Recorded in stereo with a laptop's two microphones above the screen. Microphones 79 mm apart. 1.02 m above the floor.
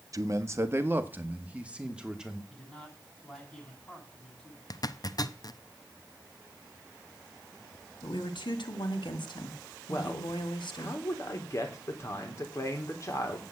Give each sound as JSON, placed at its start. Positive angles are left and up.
{"t": 0.1, "sound": "a man speaking", "side_deg": -45, "distance_m": 1.4}
{"t": 2.5, "sound": "a man speaking", "side_deg": 10, "distance_m": 8.5}
{"t": 4.7, "sound": "a zipper", "side_deg": 50, "distance_m": 0.7}
{"t": 8.0, "sound": "a woman speaking", "side_deg": 80, "distance_m": 2.0}
{"t": 9.9, "sound": "a man speaking", "side_deg": 35, "distance_m": 4.0}